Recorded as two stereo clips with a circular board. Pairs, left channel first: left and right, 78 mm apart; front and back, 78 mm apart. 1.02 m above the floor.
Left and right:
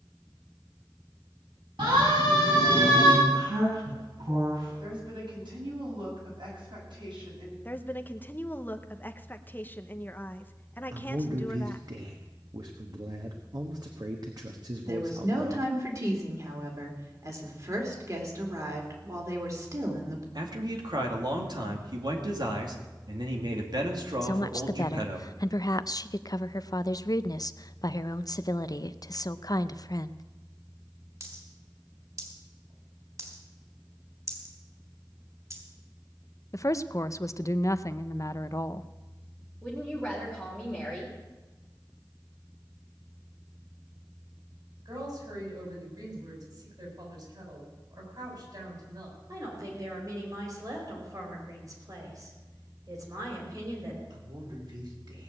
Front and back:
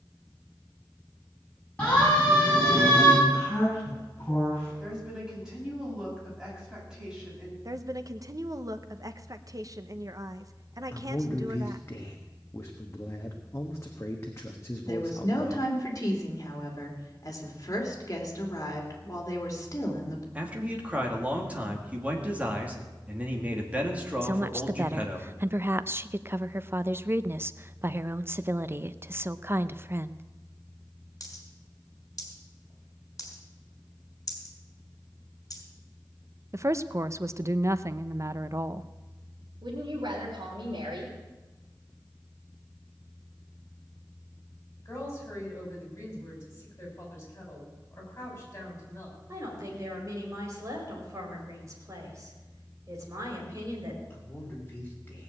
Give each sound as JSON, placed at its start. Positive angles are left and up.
{"t": 1.8, "sound": "a siren", "azimuth_deg": -75, "distance_m": 7.5}
{"t": 3.3, "sound": "a woman speaking", "azimuth_deg": -55, "distance_m": 7.5}
{"t": 4.8, "sound": "a woman speaking", "azimuth_deg": -100, "distance_m": 8.0}
{"t": 7.7, "sound": "a woman speaking", "azimuth_deg": 150, "distance_m": 0.9}
{"t": 10.9, "sound": "a man speaking", "azimuth_deg": -55, "distance_m": 1.2}
{"t": 14.8, "sound": "a woman speaking", "azimuth_deg": -45, "distance_m": 3.0}
{"t": 20.4, "sound": "a man speaking", "azimuth_deg": -110, "distance_m": 2.5}
{"t": 24.2, "sound": "a woman speaking", "azimuth_deg": 120, "distance_m": 0.5}
{"t": 31.2, "sound": "a dropped coin", "azimuth_deg": -45, "distance_m": 3.0}
{"t": 36.5, "sound": "a woman speaking", "azimuth_deg": 130, "distance_m": 0.6}
{"t": 39.6, "sound": "a woman speaking", "azimuth_deg": -175, "distance_m": 4.0}
{"t": 44.9, "sound": "a woman speaking", "azimuth_deg": -60, "distance_m": 6.5}
{"t": 49.3, "sound": "a woman speaking", "azimuth_deg": -130, "distance_m": 5.0}
{"t": 54.1, "sound": "a man speaking", "azimuth_deg": -65, "distance_m": 4.0}